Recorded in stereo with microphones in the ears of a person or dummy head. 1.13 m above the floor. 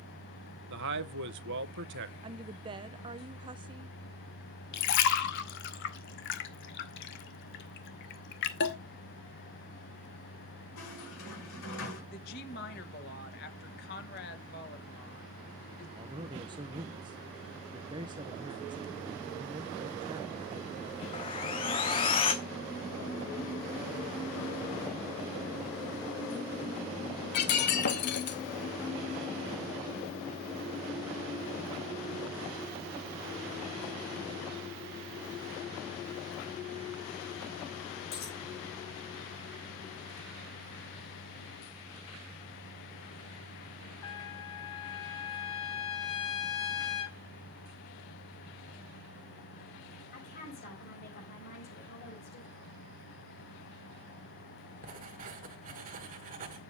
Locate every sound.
0.7 s a man speaking: 60° right (ahead or behind), 0.6 m
2.2 s a woman speaking: 25° right (ahead or behind), 0.6 m
4.7 s a splash: 60° left (ahead or behind), 0.9 m
10.8 s a squeak: 75° left (ahead or behind), 5.5 m
12.1 s a woman speaking: 50° left (ahead or behind), 1.1 m
16.0 s a man speaking: 25° right (ahead or behind), 0.7 m
21.1 s sawing: 30° left (ahead or behind), 1.1 m
27.3 s breaking glass: 55° left (ahead or behind), 0.7 m
38.1 s a dropped coin: 45° left (ahead or behind), 5 m
44.0 s a trumpet: 30° left (ahead or behind), 0.7 m
50.1 s a woman speaking: 45° left (ahead or behind), 5 m
54.8 s writing: 45° right (ahead or behind), 1.4 m